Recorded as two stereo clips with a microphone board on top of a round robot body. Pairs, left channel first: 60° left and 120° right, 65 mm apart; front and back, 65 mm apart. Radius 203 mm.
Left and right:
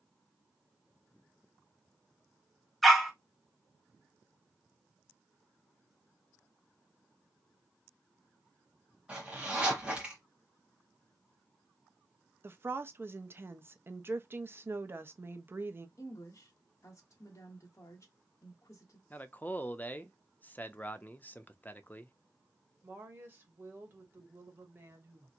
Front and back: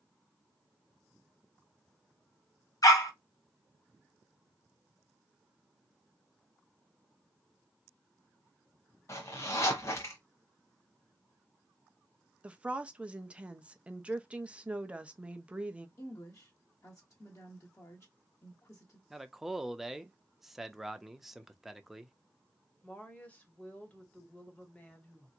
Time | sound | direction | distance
2.8 | a dog barking | 30° right | 0.7 m
9.1 | a zipper | 45° right | 0.8 m
12.4 | a woman speaking | 120° right | 0.8 m
16.0 | a woman speaking | 25° left | 1.2 m
19.1 | a man speaking | 95° left | 0.8 m
22.8 | a woman speaking | 65° right | 1.5 m